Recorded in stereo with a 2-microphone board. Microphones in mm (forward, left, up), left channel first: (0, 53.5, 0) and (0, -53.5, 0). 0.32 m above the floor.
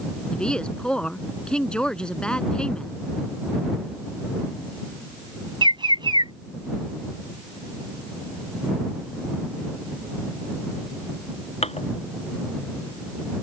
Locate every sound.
0.3 s a woman speaking: 10° left (ahead or behind)
5.6 s a bird: 45° right (ahead or behind)
11.6 s dishes clattering: 80° left